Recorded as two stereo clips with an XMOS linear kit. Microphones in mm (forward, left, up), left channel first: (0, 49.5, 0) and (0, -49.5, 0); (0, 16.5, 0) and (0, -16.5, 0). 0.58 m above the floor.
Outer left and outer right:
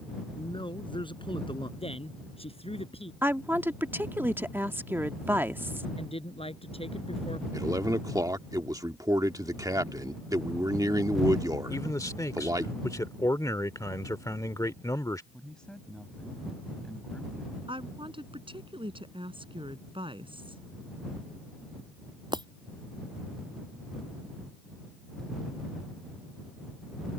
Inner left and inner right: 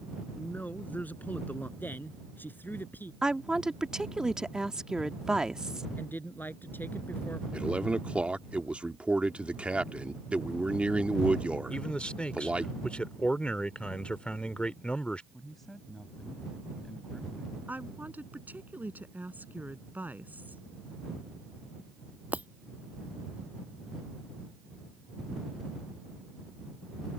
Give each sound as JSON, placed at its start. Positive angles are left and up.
{"t": 0.4, "sound": "a man speaking", "side_deg": 60}
{"t": 1.8, "sound": "a man speaking", "side_deg": 85}
{"t": 3.2, "sound": "a woman speaking", "side_deg": -20}
{"t": 6.0, "sound": "a woman speaking", "side_deg": 80}
{"t": 7.5, "sound": "a man speaking", "side_deg": -40}
{"t": 11.7, "sound": "a man speaking", "side_deg": 35}
{"t": 15.3, "sound": "a man speaking", "side_deg": 10}
{"t": 17.7, "sound": "a woman speaking", "side_deg": -60}
{"t": 22.3, "sound": "breaking glass", "side_deg": -50}